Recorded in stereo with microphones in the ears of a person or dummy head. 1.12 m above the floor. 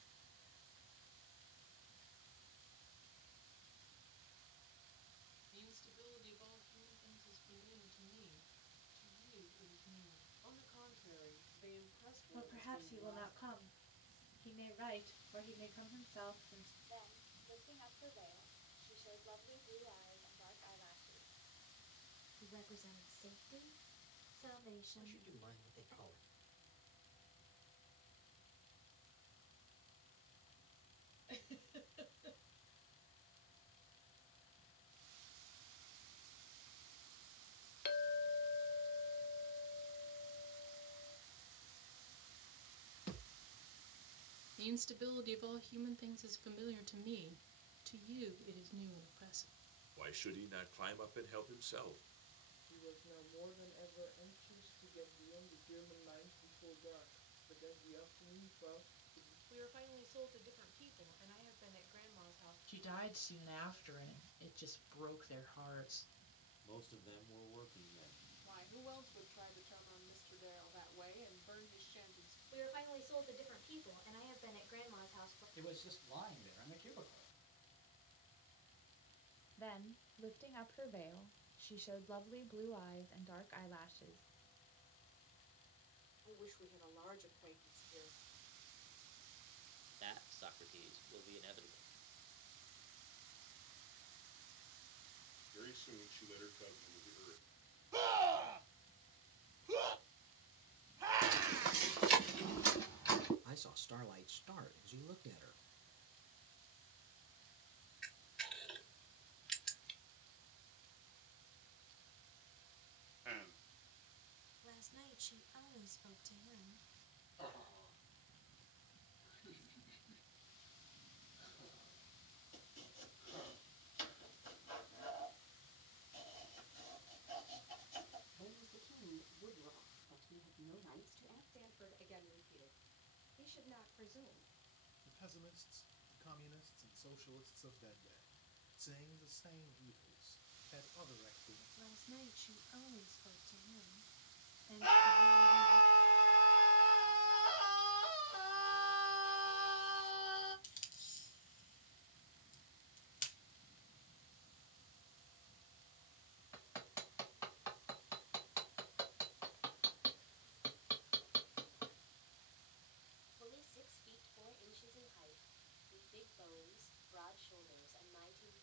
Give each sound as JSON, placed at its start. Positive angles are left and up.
{"t": 5.5, "sound": "a woman speaking", "side_deg": 25, "distance_m": 3.0}
{"t": 10.4, "sound": "a woman speaking", "side_deg": 30, "distance_m": 3.5}
{"t": 12.3, "sound": "a woman speaking", "side_deg": 40, "distance_m": 2.0}
{"t": 16.9, "sound": "a woman speaking", "side_deg": 30, "distance_m": 3.5}
{"t": 22.4, "sound": "a woman speaking", "side_deg": 15, "distance_m": 1.5}
{"t": 24.9, "sound": "a man speaking", "side_deg": 40, "distance_m": 3.0}
{"t": 31.3, "sound": "a giggle", "side_deg": 65, "distance_m": 2.5}
{"t": 37.9, "sound": "a clink", "side_deg": 50, "distance_m": 0.5}
{"t": 43.1, "sound": "a thud", "side_deg": 50, "distance_m": 1.5}
{"t": 44.6, "sound": "a woman speaking", "side_deg": -55, "distance_m": 0.7}
{"t": 50.0, "sound": "a man speaking", "side_deg": -65, "distance_m": 0.9}
{"t": 52.7, "sound": "a woman speaking", "side_deg": 70, "distance_m": 2.5}
{"t": 59.5, "sound": "a woman speaking", "side_deg": -35, "distance_m": 1.0}
{"t": 62.7, "sound": "a woman speaking", "side_deg": 75, "distance_m": 1.1}
{"t": 66.6, "sound": "a man speaking", "side_deg": 20, "distance_m": 0.6}
{"t": 68.4, "sound": "a woman speaking", "side_deg": 45, "distance_m": 2.0}
{"t": 72.5, "sound": "a woman speaking", "side_deg": 30, "distance_m": 2.5}
{"t": 75.5, "sound": "a man speaking", "side_deg": 25, "distance_m": 3.5}
{"t": 79.6, "sound": "a woman speaking", "side_deg": 15, "distance_m": 0.7}
{"t": 86.2, "sound": "a woman speaking", "side_deg": 45, "distance_m": 3.0}
{"t": 90.0, "sound": "a man speaking", "side_deg": -35, "distance_m": 0.8}
{"t": 95.5, "sound": "a man speaking", "side_deg": 25, "distance_m": 3.5}
{"t": 97.9, "sound": "a scream", "side_deg": -15, "distance_m": 0.7}
{"t": 101.2, "sound": "footsteps", "side_deg": -20, "distance_m": 1.1}
{"t": 103.4, "sound": "a man speaking", "side_deg": -70, "distance_m": 0.6}
{"t": 108.0, "sound": "a camera shutter", "side_deg": 5, "distance_m": 0.9}
{"t": 113.2, "sound": "a man speaking", "side_deg": -10, "distance_m": 0.7}
{"t": 114.6, "sound": "a woman speaking", "side_deg": -60, "distance_m": 1.1}
{"t": 117.4, "sound": "laughter", "side_deg": 25, "distance_m": 2.5}
{"t": 122.5, "sound": "chopping", "side_deg": 45, "distance_m": 2.0}
{"t": 128.3, "sound": "a woman speaking", "side_deg": 30, "distance_m": 3.0}
{"t": 131.5, "sound": "a woman speaking", "side_deg": 15, "distance_m": 1.5}
{"t": 135.1, "sound": "a man speaking", "side_deg": 50, "distance_m": 1.0}
{"t": 141.8, "sound": "a woman speaking", "side_deg": 15, "distance_m": 1.8}
{"t": 144.8, "sound": "a scream", "side_deg": 30, "distance_m": 1.7}
{"t": 150.6, "sound": "tape being pulled", "side_deg": 40, "distance_m": 0.7}
{"t": 156.5, "sound": "hammering", "side_deg": 15, "distance_m": 0.8}
{"t": 163.4, "sound": "a woman speaking", "side_deg": 30, "distance_m": 2.5}